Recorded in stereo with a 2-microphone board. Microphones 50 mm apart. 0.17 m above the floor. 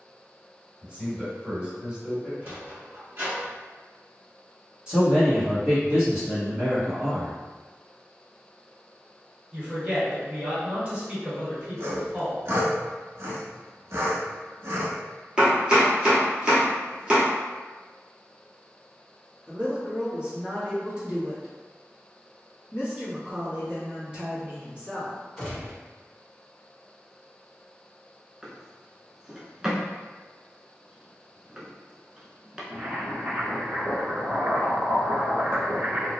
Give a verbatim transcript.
It seems that first is still good. So many of our big businessmen in America are. You forget that we ought not to speak of other people's faults. The little girl was not able to do it. Mister Macaulay then untied me himself.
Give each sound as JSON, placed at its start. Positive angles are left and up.
{"t": 0.8, "sound": "a man speaking", "side_deg": -25, "distance_m": 1.7}
{"t": 2.4, "sound": "a sliding door", "side_deg": -35, "distance_m": 1.3}
{"t": 4.9, "sound": "a man speaking", "side_deg": -15, "distance_m": 1.4}
{"t": 9.5, "sound": "a woman speaking", "side_deg": -35, "distance_m": 1.3}
{"t": 11.8, "sound": "sawing", "side_deg": -55, "distance_m": 0.6}
{"t": 15.4, "sound": "chopping", "side_deg": -20, "distance_m": 1.5}
{"t": 19.5, "sound": "a woman speaking", "side_deg": -20, "distance_m": 1.2}
{"t": 25.4, "sound": "a gunshot", "side_deg": 0, "distance_m": 1.6}
{"t": 28.4, "sound": "a drawer", "side_deg": -10, "distance_m": 0.6}
{"t": 32.7, "sound": "boiling", "side_deg": -45, "distance_m": 0.9}